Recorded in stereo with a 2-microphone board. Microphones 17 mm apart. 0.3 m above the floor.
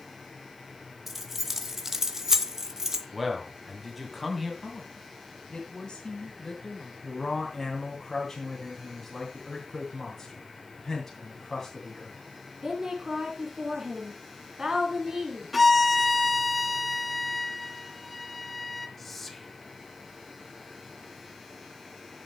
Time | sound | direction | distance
1.1 | keys jangling | 20° right (ahead or behind) | 1.4 m
3.1 | a man speaking | 15° right (ahead or behind) | 2.5 m
4.6 | a woman speaking | 55° left (ahead or behind) | 1.8 m
7.0 | a man speaking | 20° left (ahead or behind) | 3 m
12.6 | a woman speaking | 35° right (ahead or behind) | 3 m
15.5 | a violin | 10° right (ahead or behind) | 0.9 m
19.0 | whispering | centre (ahead or behind) | 1.1 m